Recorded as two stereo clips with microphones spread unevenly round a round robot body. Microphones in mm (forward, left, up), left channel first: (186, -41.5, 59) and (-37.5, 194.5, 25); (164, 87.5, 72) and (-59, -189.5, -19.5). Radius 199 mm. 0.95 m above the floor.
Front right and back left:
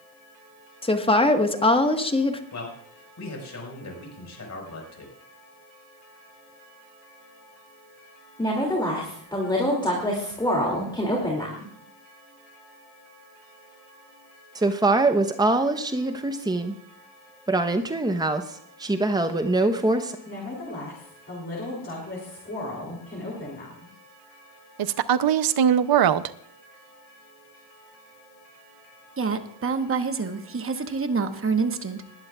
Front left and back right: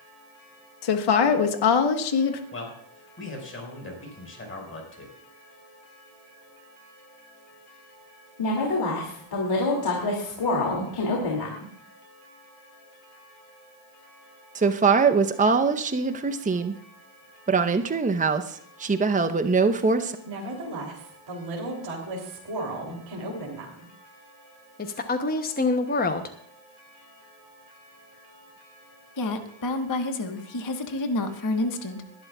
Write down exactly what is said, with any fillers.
So far, it was all she had... Well, we have shown that we can shed our blood too. Nevertheless, the little Douglas squirrel can open them. So far, it was all she had foreseen. But on entering the house, she beheld what no foresight... Nevertheless, the little Douglas squirrel can open them. It's the ugliest thing in the world. Yet, bound by his oath, he hesitated not for an instant.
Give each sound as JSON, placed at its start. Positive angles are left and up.
{"t": 0.8, "sound": "a woman speaking", "azimuth_deg": 30, "distance_m": 1.5}
{"t": 2.5, "sound": "a man speaking", "azimuth_deg": -10, "distance_m": 5.0}
{"t": 8.4, "sound": "a woman speaking", "azimuth_deg": 30, "distance_m": 3.0}
{"t": 14.6, "sound": "a woman speaking", "azimuth_deg": -160, "distance_m": 0.7}
{"t": 20.2, "sound": "a woman speaking", "azimuth_deg": -110, "distance_m": 3.5}
{"t": 24.8, "sound": "a woman speaking", "azimuth_deg": 125, "distance_m": 0.7}
{"t": 29.2, "sound": "a woman speaking", "azimuth_deg": 95, "distance_m": 1.3}